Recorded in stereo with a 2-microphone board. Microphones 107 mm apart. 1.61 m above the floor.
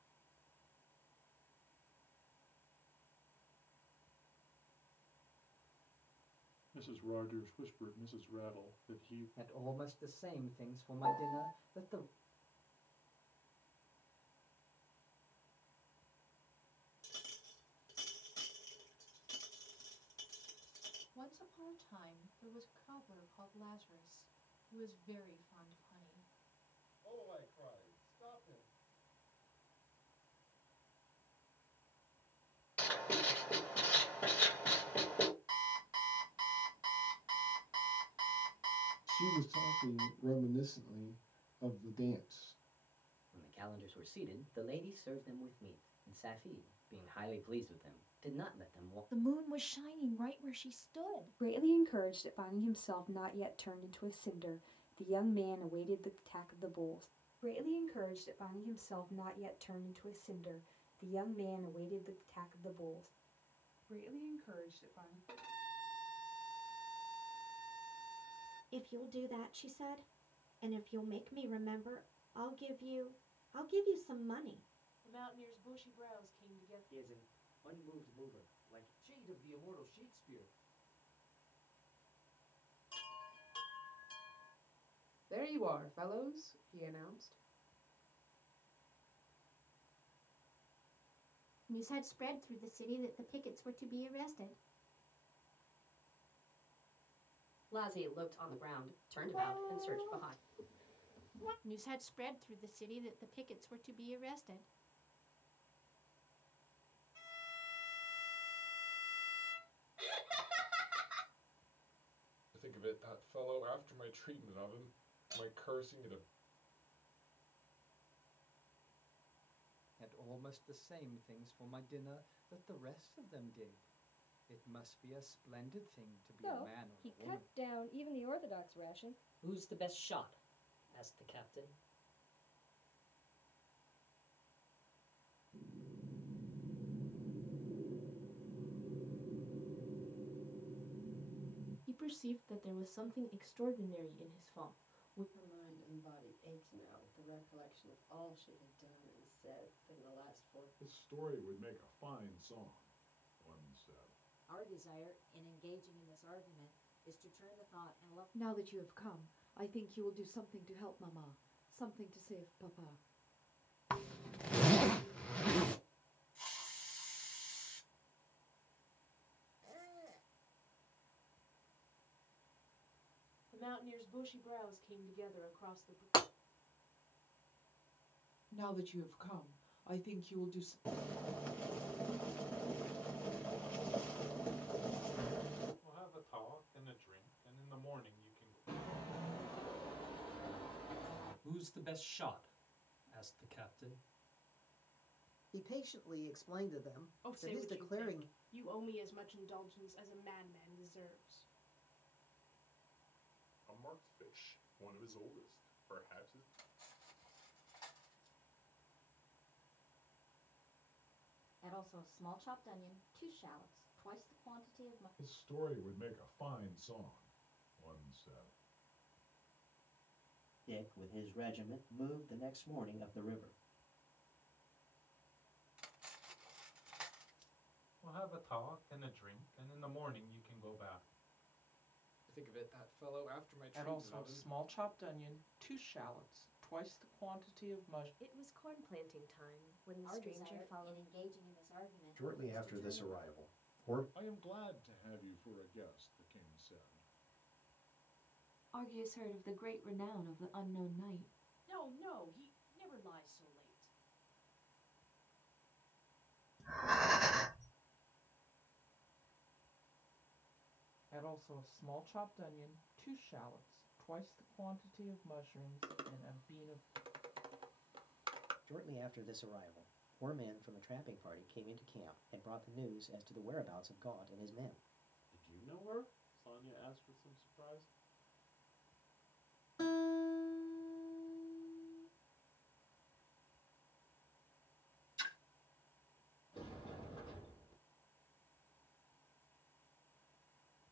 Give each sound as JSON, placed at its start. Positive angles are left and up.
{"t": 6.7, "sound": "a man speaking", "side_deg": 65, "distance_m": 0.9}
{"t": 9.4, "sound": "a man speaking", "side_deg": 20, "distance_m": 1.1}
{"t": 11.0, "sound": "a piano", "side_deg": 45, "distance_m": 0.6}
{"t": 17.0, "sound": "a clink", "side_deg": 35, "distance_m": 1.5}
{"t": 21.1, "sound": "a woman speaking", "side_deg": 40, "distance_m": 1.6}
{"t": 27.0, "sound": "a man speaking", "side_deg": 80, "distance_m": 2.5}
{"t": 32.8, "sound": "writing", "side_deg": 15, "distance_m": 1.7}
{"t": 35.5, "sound": "an alarm clock", "side_deg": -45, "distance_m": 1.0}
{"t": 39.1, "sound": "a man speaking", "side_deg": 40, "distance_m": 1.5}
{"t": 43.3, "sound": "a man speaking", "side_deg": -15, "distance_m": 1.4}
{"t": 49.1, "sound": "a woman speaking", "side_deg": -5, "distance_m": 0.7}
{"t": 51.4, "sound": "a woman speaking", "side_deg": 50, "distance_m": 0.6}
{"t": 57.4, "sound": "a woman speaking", "side_deg": 85, "distance_m": 1.5}
{"t": 63.9, "sound": "a woman speaking", "side_deg": -15, "distance_m": 1.5}
{"t": 65.3, "sound": "a violin", "side_deg": -15, "distance_m": 1.6}
{"t": 68.7, "sound": "a woman speaking", "side_deg": -85, "distance_m": 0.7}
{"t": 75.0, "sound": "a woman speaking", "side_deg": 80, "distance_m": 2.5}
{"t": 76.9, "sound": "a man speaking", "side_deg": 80, "distance_m": 2.0}
{"t": 79.0, "sound": "a man speaking", "side_deg": 50, "distance_m": 2.0}
{"t": 82.9, "sound": "a chime", "side_deg": 50, "distance_m": 1.0}
{"t": 85.3, "sound": "a woman speaking", "side_deg": -40, "distance_m": 1.1}
{"t": 91.7, "sound": "a woman speaking", "side_deg": 25, "distance_m": 1.0}
{"t": 97.7, "sound": "a woman speaking", "side_deg": 50, "distance_m": 2.0}
{"t": 99.3, "sound": "a cat meowing", "side_deg": 45, "distance_m": 1.2}
{"t": 101.6, "sound": "a woman speaking", "side_deg": 0, "distance_m": 0.6}
{"t": 107.2, "sound": "a violin", "side_deg": -30, "distance_m": 1.2}
{"t": 110.0, "sound": "laughter", "side_deg": -10, "distance_m": 1.3}
{"t": 112.5, "sound": "a man speaking", "side_deg": -70, "distance_m": 1.2}
{"t": 115.3, "sound": "a clink", "side_deg": -35, "distance_m": 0.7}
{"t": 120.0, "sound": "a man speaking", "side_deg": -5, "distance_m": 0.8}
{"t": 126.4, "sound": "a woman speaking", "side_deg": 70, "distance_m": 0.5}
{"t": 129.4, "sound": "a man speaking", "side_deg": 80, "distance_m": 1.2}
{"t": 135.5, "sound": "breathing", "side_deg": -60, "distance_m": 0.7}
{"t": 141.9, "sound": "a woman speaking", "side_deg": 0, "distance_m": 1.1}
{"t": 145.3, "sound": "a woman speaking", "side_deg": 85, "distance_m": 2.5}
{"t": 150.8, "sound": "a man speaking", "side_deg": -15, "distance_m": 1.2}
{"t": 154.5, "sound": "a woman speaking", "side_deg": 25, "distance_m": 1.3}
{"t": 158.3, "sound": "a woman speaking", "side_deg": 15, "distance_m": 0.6}
{"t": 163.9, "sound": "a zipper", "side_deg": 15, "distance_m": 0.7}
{"t": 166.3, "sound": "a hiss", "side_deg": 15, "distance_m": 1.0}
{"t": 169.6, "sound": "a squeak", "side_deg": -35, "distance_m": 0.7}
{"t": 173.5, "sound": "a woman speaking", "side_deg": 50, "distance_m": 2.0}
{"t": 176.1, "sound": "breaking glass", "side_deg": 45, "distance_m": 1.2}
{"t": 178.5, "sound": "a woman speaking", "side_deg": 75, "distance_m": 1.1}
{"t": 180.8, "sound": "boiling", "side_deg": 15, "distance_m": 0.9}
{"t": 185.8, "sound": "a man speaking", "side_deg": 70, "distance_m": 2.0}
{"t": 188.7, "sound": "footsteps", "side_deg": 25, "distance_m": 2.0}
{"t": 191.4, "sound": "a man speaking", "side_deg": -5, "distance_m": 1.8}
{"t": 195.5, "sound": "a man speaking", "side_deg": 35, "distance_m": 0.7}
{"t": 197.2, "sound": "a woman speaking", "side_deg": 85, "distance_m": 1.1}
{"t": 203.7, "sound": "a man speaking", "side_deg": 40, "distance_m": 1.2}
{"t": 206.5, "sound": "cutlery clinking", "side_deg": 40, "distance_m": 1.9}
{"t": 211.6, "sound": "a woman speaking", "side_deg": 40, "distance_m": 1.0}
{"t": 215.2, "sound": "a man speaking", "side_deg": 65, "distance_m": 2.5}
{"t": 220.7, "sound": "a man speaking", "side_deg": 75, "distance_m": 1.2}
{"t": 225.8, "sound": "cutlery clinking", "side_deg": -10, "distance_m": 0.7}
{"t": 228.0, "sound": "a man speaking", "side_deg": 50, "distance_m": 2.0}
{"t": 232.3, "sound": "a man speaking", "side_deg": -5, "distance_m": 1.1}
{"t": 233.7, "sound": "a woman speaking", "side_deg": 5, "distance_m": 1.2}
{"t": 238.2, "sound": "a woman speaking", "side_deg": 0, "distance_m": 0.8}
{"t": 240.0, "sound": "a woman speaking", "side_deg": 45, "distance_m": 2.0}
{"t": 242.2, "sound": "a man speaking", "side_deg": 45, "distance_m": 1.6}
{"t": 244.2, "sound": "a man speaking", "side_deg": 70, "distance_m": 0.7}
{"t": 248.7, "sound": "a woman speaking", "side_deg": 15, "distance_m": 1.0}
{"t": 251.7, "sound": "a woman speaking", "side_deg": 45, "distance_m": 1.9}
{"t": 256.6, "sound": "breathing", "side_deg": -5, "distance_m": 0.6}
{"t": 261.1, "sound": "a woman speaking", "side_deg": 20, "distance_m": 0.6}
{"t": 265.8, "sound": "typing on a keyboard", "side_deg": -55, "distance_m": 0.5}
{"t": 268.7, "sound": "a man speaking", "side_deg": -45, "distance_m": 0.7}
{"t": 275.3, "sound": "a man speaking", "side_deg": 55, "distance_m": 1.2}
{"t": 279.8, "sound": "a guitar", "side_deg": 40, "distance_m": 1.3}
{"t": 285.2, "sound": "a splash", "side_deg": -45, "distance_m": 1.2}
{"t": 286.5, "sound": "a sliding door", "side_deg": 50, "distance_m": 1.4}